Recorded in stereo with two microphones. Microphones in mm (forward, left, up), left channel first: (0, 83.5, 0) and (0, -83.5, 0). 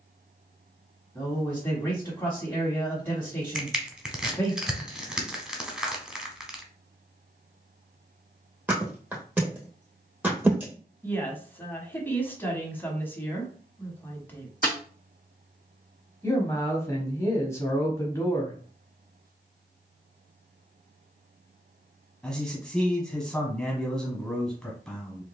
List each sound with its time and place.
1.1 s a man speaking: 15° left (ahead or behind), 1.3 m
3.5 s crushing: 5° right (ahead or behind), 0.9 m
8.7 s a thud: 10° right (ahead or behind), 1.7 m
11.0 s a woman speaking: 10° left (ahead or behind), 1.3 m
14.6 s a snare drum: 60° right (ahead or behind), 3 m
16.2 s a man speaking: 20° left (ahead or behind), 1.0 m
22.2 s a man speaking: 5° left (ahead or behind), 1.2 m